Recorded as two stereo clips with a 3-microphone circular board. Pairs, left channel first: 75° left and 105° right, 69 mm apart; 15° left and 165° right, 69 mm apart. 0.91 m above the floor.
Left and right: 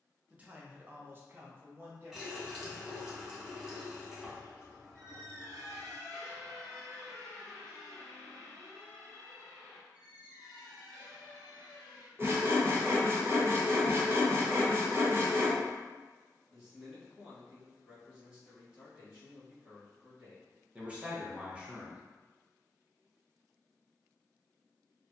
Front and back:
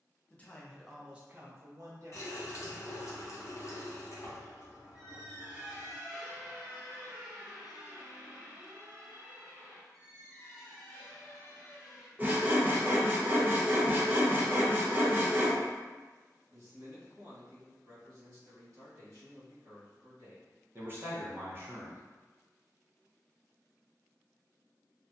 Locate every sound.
0.3 s a man speaking: 40° right, 0.6 m; by 3.1 s 175° right, 1.1 m
2.1 s a running tap: 25° right, 0.7 m
4.9 s a squeak: 95° right, 1.5 m
9.9 s a squeak: 65° left, 0.8 m
12.2 s sawing: 125° right, 0.7 m
16.5 s a man speaking: 170° right, 1.5 m
20.8 s a man speaking: 160° right, 0.6 m